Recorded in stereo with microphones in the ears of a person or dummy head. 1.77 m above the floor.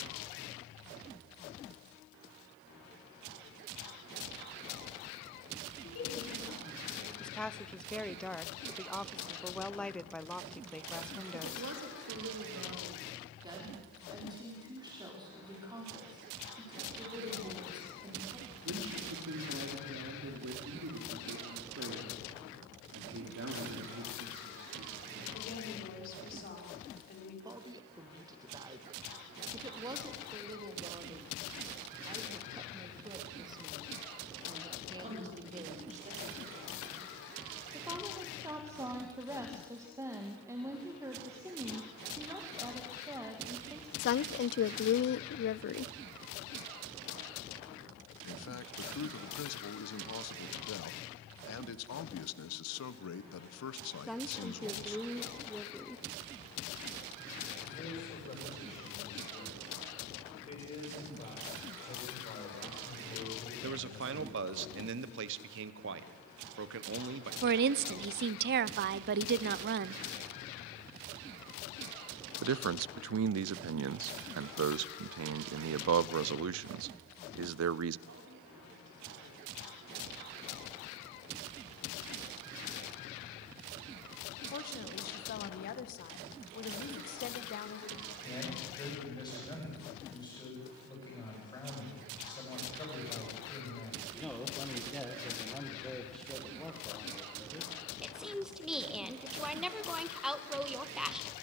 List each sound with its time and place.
5.8 s a woman speaking: 80° left, 9 m; by 7.1 s 70° left (ahead or behind), 9 m
7.2 s a woman speaking: 5° left (ahead or behind), 0.8 m
11.3 s a woman speaking: 85° right, 3.5 m
13.4 s a woman speaking: 15° right (ahead or behind), 4.5 m
18.6 s a man speaking: 75° right (ahead or behind), 3.5 m
25.3 s a woman speaking: 45° left (ahead or behind), 6.5 m
27.4 s a man speaking: 25° right (ahead or behind), 1.7 m
29.5 s a woman speaking: 25° right (ahead or behind), 2.5 m
35.0 s a woman speaking: 40° right (ahead or behind), 6 m
37.7 s a woman speaking: 20° right (ahead or behind), 2.5 m
44.0 s a woman speaking: 60° left (ahead or behind), 0.6 m
48.2 s a man speaking: 80° left, 1.2 m
54.0 s a woman speaking: centre (ahead or behind), 0.9 m
57.6 s a man speaking: 35° left (ahead or behind), 9.5 m
63.6 s a man speaking: 75° right (ahead or behind), 1.4 m
67.4 s a woman speaking: 60° right (ahead or behind), 0.7 m
72.4 s a man speaking: 70° right (ahead or behind), 0.6 m
78.1 s a man speaking: 60° right (ahead or behind), 5.5 m
84.5 s a woman speaking: 50° left (ahead or behind), 1.7 m
88.2 s a man speaking: 25° left (ahead or behind), 8 m
94.1 s a man speaking: centre (ahead or behind), 2 m
98.0 s a woman speaking: 5° right (ahead or behind), 1.7 m